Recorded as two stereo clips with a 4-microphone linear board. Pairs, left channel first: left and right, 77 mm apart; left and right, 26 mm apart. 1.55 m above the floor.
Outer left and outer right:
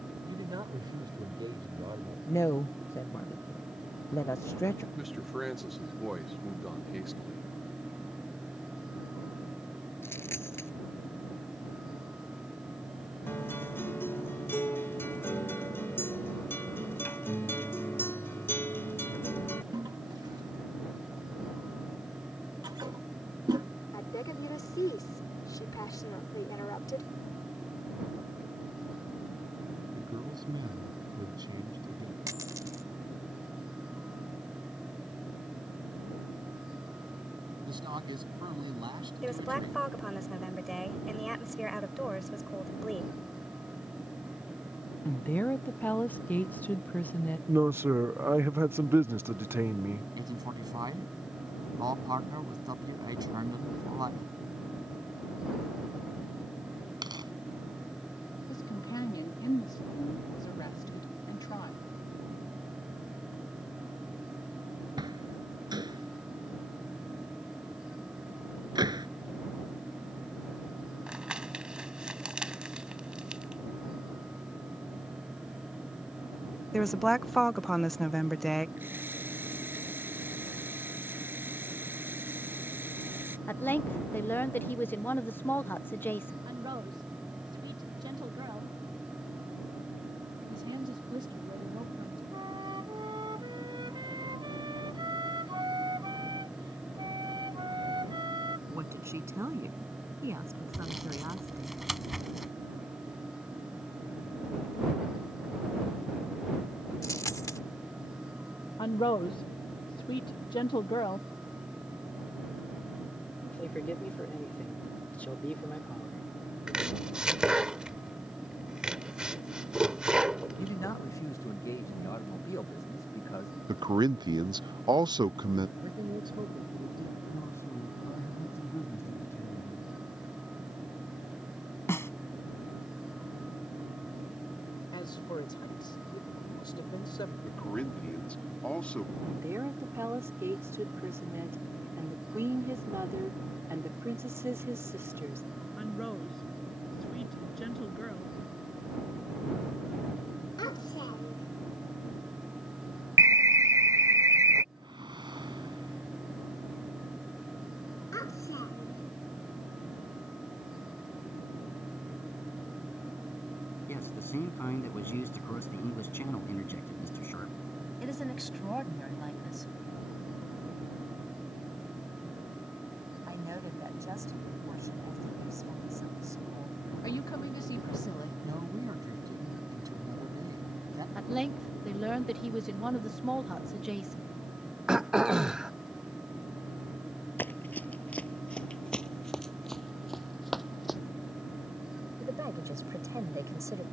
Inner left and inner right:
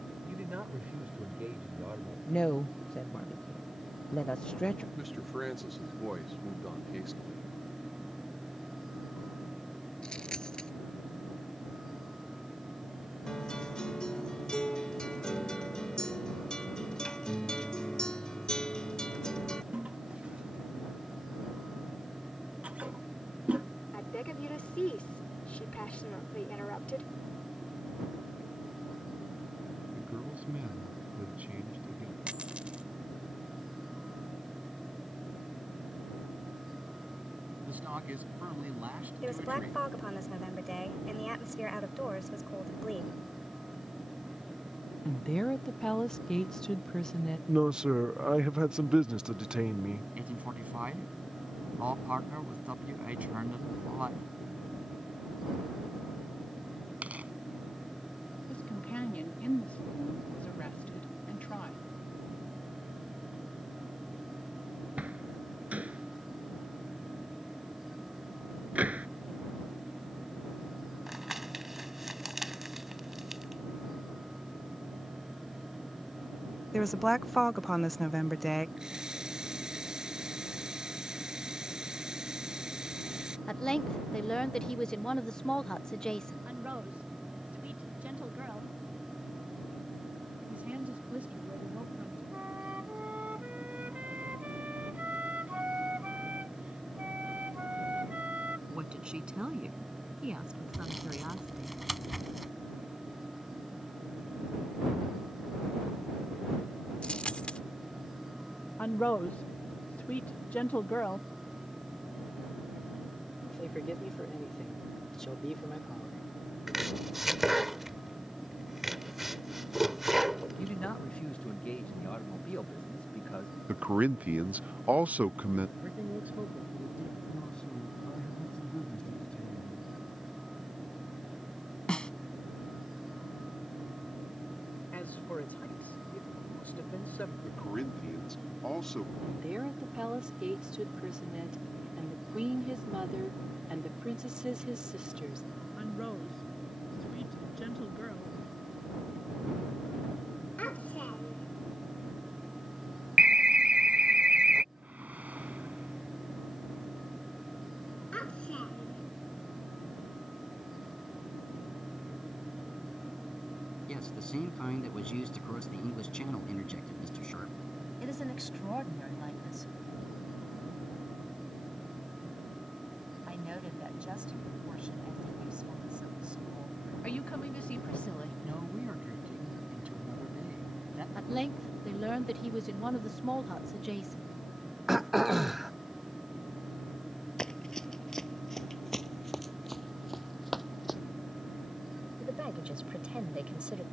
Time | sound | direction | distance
0.2 | a man speaking | 75° right (ahead or behind) | ?
2.3 | a woman speaking | 40° left (ahead or behind) | ?
5.0 | a man speaking | 5° right (ahead or behind) | ?
10.0 | a dropped coin | 30° left (ahead or behind) | ?
13.3 | a guitar | 30° left (ahead or behind) | ?
19.7 | a toilet flushing | 65° right (ahead or behind) | ?
23.9 | a woman speaking | 50° left (ahead or behind) | ?
29.9 | a man speaking | 65° right (ahead or behind) | ?
32.3 | a dropped coin | 50° right (ahead or behind) | ?
37.6 | a man speaking | 85° right | ?
39.2 | a woman speaking | centre (ahead or behind) | ?
45.0 | a woman speaking | 20° left (ahead or behind) | ?
47.5 | a man speaking | 30° right (ahead or behind) | ?
50.2 | a man speaking | 60° right (ahead or behind) | ?
57.0 | tearing paper | 70° right (ahead or behind) | ?
58.5 | a woman speaking | 60° left (ahead or behind) | ?
65.0 | a door slam | 65° right (ahead or behind) | ?
71.1 | crumpling | 15° right (ahead or behind) | ?
76.7 | a woman speaking | 5° left (ahead or behind) | ?
78.8 | a running tap | 30° right (ahead or behind) | ?
83.5 | a woman speaking | 25° left (ahead or behind) | ?
86.5 | a woman speaking | 65° right (ahead or behind) | ?
90.5 | a woman speaking | 80° right | ?
92.3 | a flute | 70° right (ahead or behind) | ?
98.7 | a woman speaking | 35° right (ahead or behind) | ?
100.7 | sawing | 5° right (ahead or behind) | ?
107.0 | a dropped coin | 45° left (ahead or behind) | ?
108.8 | a woman speaking | 80° left | ?
113.5 | a man speaking | 15° left (ahead or behind) | ?
116.7 | chopping | 10° right (ahead or behind) | ?
120.6 | a man speaking | 45° left (ahead or behind) | ?
123.7 | a man speaking | 70° right (ahead or behind) | ?
125.8 | a man speaking | 70° right (ahead or behind) | ?
127.3 | a man speaking | 35° left (ahead or behind) | ?
131.9 | a snare drum | 30° left (ahead or behind) | ?
134.9 | a man speaking | 75° left (ahead or behind) | ?
137.4 | a man speaking | 15° left (ahead or behind) | ?
139.2 | a woman speaking | 35° right (ahead or behind) | ?
145.8 | a woman speaking | 5° left (ahead or behind) | ?
150.6 | a child speaking | 70° left (ahead or behind) | ?
153.2 | an alarm | 40° right (ahead or behind) | ?
154.7 | a whoosh | 85° right | ?
158.1 | a child speaking | 40° left (ahead or behind) | ?
163.9 | a man speaking | 30° left (ahead or behind) | ?
168.0 | a woman speaking | centre (ahead or behind) | ?
173.3 | a woman speaking | 45° right (ahead or behind) | ?
177.0 | a woman speaking | 55° left (ahead or behind) | ?
178.4 | a man speaking | 50° right (ahead or behind) | ?
181.2 | a woman speaking | 10° right (ahead or behind) | ?
184.9 | throat clearing | 10° right (ahead or behind) | ?
187.4 | running footsteps | 25° left (ahead or behind) | ?
192.2 | a woman speaking | 40° right (ahead or behind) | ?